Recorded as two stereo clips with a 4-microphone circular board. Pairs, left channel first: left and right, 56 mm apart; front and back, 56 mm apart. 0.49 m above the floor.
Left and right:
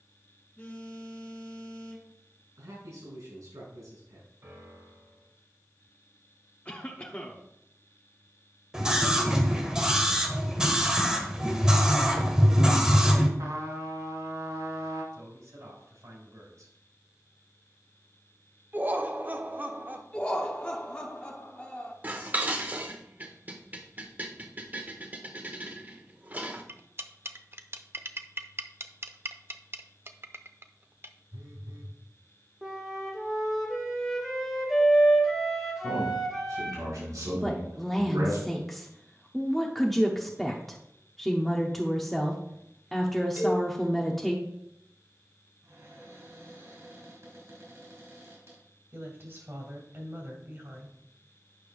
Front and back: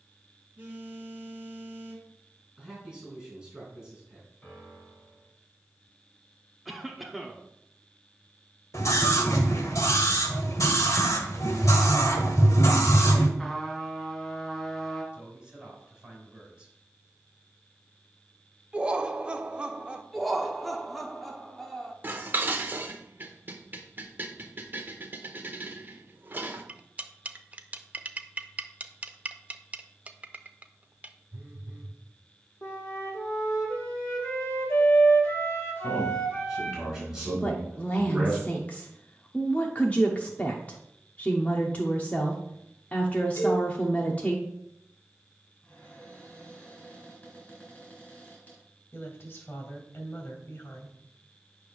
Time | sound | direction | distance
0.6 | a phone buzzing | 135° left | 1.4 m
2.6 | a man speaking | 100° right | 4.5 m
4.4 | a piano | 60° right | 3 m
6.7 | a cough | 100° left | 0.8 m
8.7 | a scream | 15° right | 1.7 m
13.4 | a trumpet | 80° right | 2.5 m
15.1 | a man speaking | 105° right | 3 m
18.7 | laughter | 120° right | 0.8 m
20.1 | laughter | 85° left | 0.9 m
22.0 | dishes clattering | 140° right | 0.8 m
26.7 | cutlery clinking | 125° right | 0.5 m
31.3 | a phone buzzing | 110° right | 2.5 m
32.6 | a flute | 5° right | 1.7 m
35.8 | a man speaking | 100° right | 4.5 m
37.4 | a woman speaking | 5° left | 0.9 m
43.4 | a cowbell | 35° right | 1.5 m
45.6 | a cupboard door | 60° right | 3.5 m
48.9 | a woman speaking | 45° right | 2 m